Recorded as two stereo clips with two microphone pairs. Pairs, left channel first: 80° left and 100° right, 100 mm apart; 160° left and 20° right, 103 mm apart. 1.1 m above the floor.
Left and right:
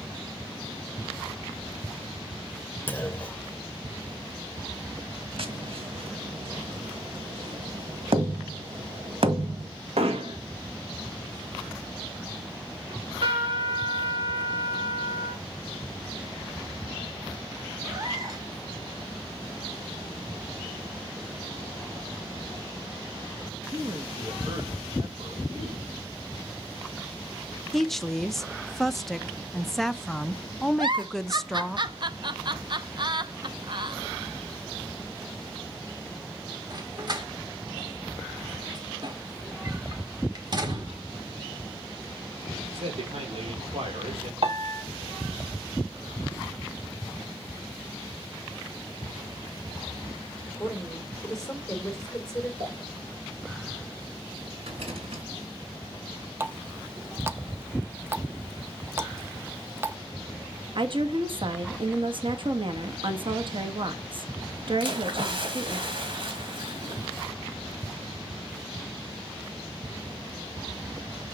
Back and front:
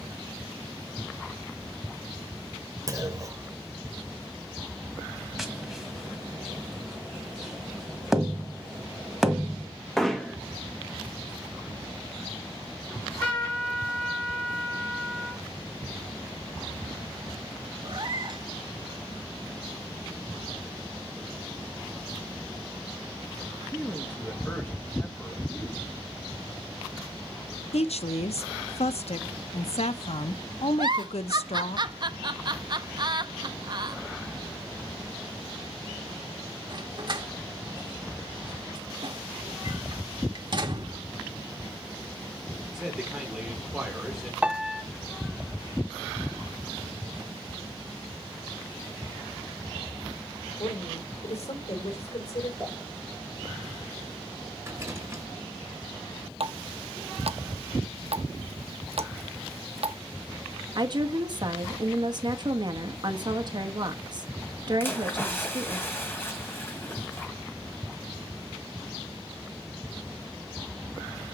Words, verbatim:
Peach leaves, fustic, and saffron all make a good straw. Said to kindly inquire, is it? It is something which is considered bad. I drew him aside in the most natural manner on solitary walks, during which I discreetly.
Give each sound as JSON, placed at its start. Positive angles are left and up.
{"t": 2.9, "sound": "a clunk", "azimuth_deg": 20, "distance_m": 0.8}
{"t": 5.4, "sound": "tapping", "azimuth_deg": -110, "distance_m": 1.8}
{"t": 10.0, "sound": "hammering", "azimuth_deg": -115, "distance_m": 1.5}
{"t": 12.9, "sound": "a trumpet", "azimuth_deg": -125, "distance_m": 5.0}
{"t": 17.8, "sound": "a cat meowing", "azimuth_deg": -55, "distance_m": 1.2}
{"t": 23.5, "sound": "a man speaking", "azimuth_deg": -130, "distance_m": 2.0}
{"t": 27.7, "sound": "a woman speaking", "azimuth_deg": 165, "distance_m": 0.6}
{"t": 30.8, "sound": "a giggle", "azimuth_deg": -65, "distance_m": 0.6}
{"t": 36.7, "sound": "a dog barking", "azimuth_deg": -60, "distance_m": 1.3}
{"t": 42.7, "sound": "a man speaking", "azimuth_deg": -110, "distance_m": 4.5}
{"t": 44.4, "sound": "a piano", "azimuth_deg": -100, "distance_m": 1.3}
{"t": 50.5, "sound": "a woman speaking", "azimuth_deg": 165, "distance_m": 3.0}
{"t": 52.6, "sound": "a pop", "azimuth_deg": -100, "distance_m": 3.5}
{"t": 54.7, "sound": "a rattle", "azimuth_deg": -85, "distance_m": 4.5}
{"t": 56.4, "sound": "a running tap", "azimuth_deg": -35, "distance_m": 0.6}
{"t": 60.8, "sound": "a woman speaking", "azimuth_deg": -65, "distance_m": 1.1}
{"t": 64.8, "sound": "a splash", "azimuth_deg": -135, "distance_m": 2.5}